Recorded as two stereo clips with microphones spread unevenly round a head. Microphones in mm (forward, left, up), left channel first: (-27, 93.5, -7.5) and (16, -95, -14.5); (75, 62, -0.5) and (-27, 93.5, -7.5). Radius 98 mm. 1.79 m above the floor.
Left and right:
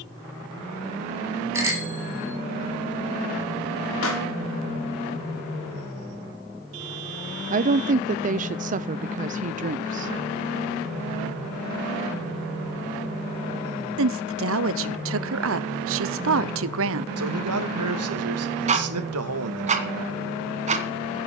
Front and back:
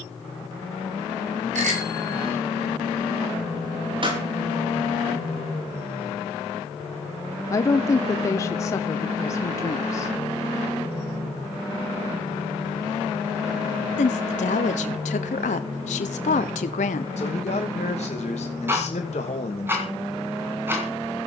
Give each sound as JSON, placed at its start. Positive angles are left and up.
{"t": 1.5, "sound": "a bicycle bell", "azimuth_deg": -155, "distance_m": 7.5}
{"t": 4.0, "sound": "a pop", "azimuth_deg": 125, "distance_m": 5.0}
{"t": 7.5, "sound": "a woman speaking", "azimuth_deg": -55, "distance_m": 0.5}
{"t": 14.0, "sound": "a woman speaking", "azimuth_deg": -55, "distance_m": 1.0}
{"t": 17.2, "sound": "a man speaking", "azimuth_deg": -70, "distance_m": 2.5}
{"t": 18.7, "sound": "ticking", "azimuth_deg": -125, "distance_m": 2.5}